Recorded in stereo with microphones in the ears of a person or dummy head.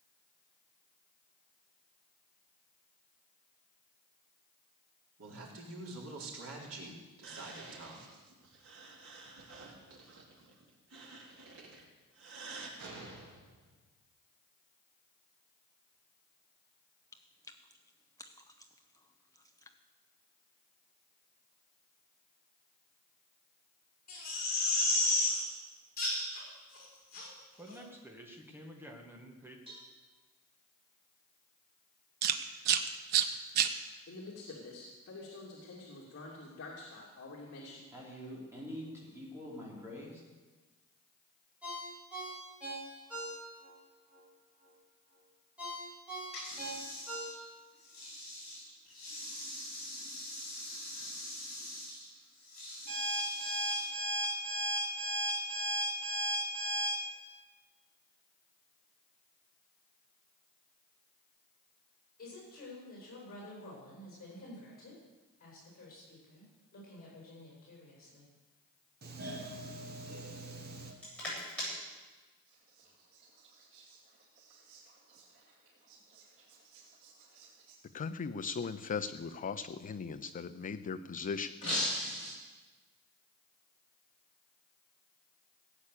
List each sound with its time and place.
5.2 s a man speaking: 80° right, 3.5 m
7.2 s whispering: 75° right (ahead or behind), 3 m
12.8 s an explosion: 70° right (ahead or behind), 2.5 m
17.1 s chewing: 20° left (ahead or behind), 0.7 m
24.1 s a baby crying: 50° left (ahead or behind), 4.5 m
27.6 s a man speaking: 10° right (ahead or behind), 1.7 m
29.7 s a cowbell: 35° right (ahead or behind), 4 m
32.2 s chewing: 55° right (ahead or behind), 0.8 m
34.1 s a man speaking: 65° left (ahead or behind), 2.5 m
37.9 s a man speaking: 15° right (ahead or behind), 4.5 m
41.6 s a ringtone: 5° right (ahead or behind), 5 m
46.3 s a running tap: 50° left (ahead or behind), 8 m
52.9 s an alarm clock: 50° right (ahead or behind), 7 m
62.2 s a woman speaking: 50° left (ahead or behind), 7.5 m
69.0 s a doorbell: 55° right (ahead or behind), 1.6 m
71.0 s crushing: 5° left (ahead or behind), 8.5 m
72.5 s whispering: 70° right (ahead or behind), 2.5 m
77.8 s a man speaking: 45° left (ahead or behind), 0.7 m
81.6 s breaking glass: 40° left (ahead or behind), 8 m